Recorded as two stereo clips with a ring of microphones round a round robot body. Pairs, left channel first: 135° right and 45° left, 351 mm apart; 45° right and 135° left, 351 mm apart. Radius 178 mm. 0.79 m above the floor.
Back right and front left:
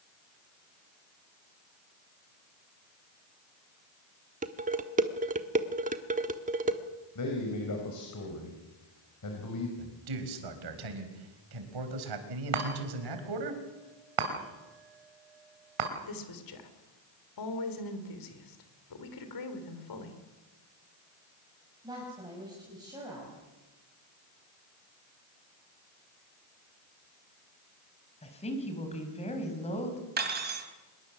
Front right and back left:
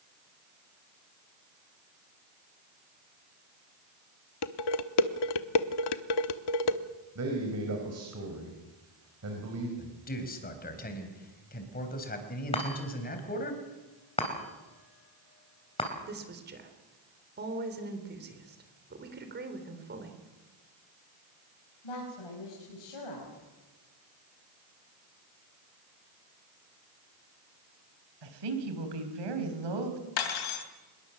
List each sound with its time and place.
4.4 s dishes clattering: 25° right, 1.2 m
7.2 s a man speaking: 175° right, 4.5 m
9.8 s a man speaking: 20° left, 4 m
12.5 s a chime: 30° left, 3.5 m
16.1 s a woman speaking: 165° right, 3.5 m
21.8 s a woman speaking: 35° right, 5.5 m
28.2 s a woman speaking: 150° left, 4.5 m
30.2 s cutlery clinking: 20° right, 3 m